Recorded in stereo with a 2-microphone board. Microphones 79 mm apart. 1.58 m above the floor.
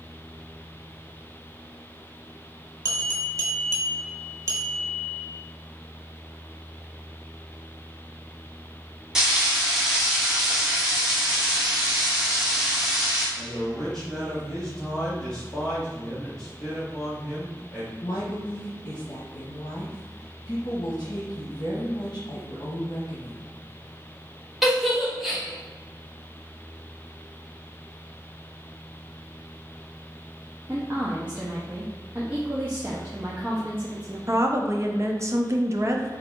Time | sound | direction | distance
2.9 | a bell | 35° right (ahead or behind) | 1.1 m
9.2 | frying | 10° right (ahead or behind) | 1.3 m
13.4 | a man speaking | 10° left (ahead or behind) | 1.3 m
18.0 | a woman speaking | 60° left (ahead or behind) | 1.1 m
24.6 | a giggle | 5° right (ahead or behind) | 1.0 m
30.7 | a woman speaking | 20° right (ahead or behind) | 0.7 m
34.3 | a woman speaking | 35° right (ahead or behind) | 0.6 m